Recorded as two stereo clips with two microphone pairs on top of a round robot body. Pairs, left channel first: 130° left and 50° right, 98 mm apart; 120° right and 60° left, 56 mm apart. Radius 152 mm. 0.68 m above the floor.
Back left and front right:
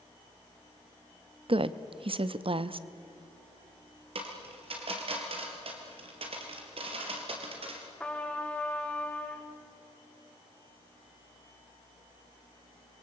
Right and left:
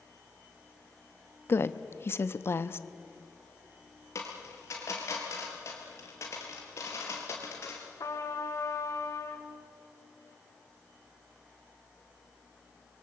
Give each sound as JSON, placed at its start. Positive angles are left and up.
{"t": 1.5, "sound": "a woman speaking", "azimuth_deg": -75, "distance_m": 0.9}
{"t": 4.2, "sound": "a dropped coin", "azimuth_deg": -75, "distance_m": 3.0}
{"t": 8.0, "sound": "a trumpet", "azimuth_deg": -150, "distance_m": 1.9}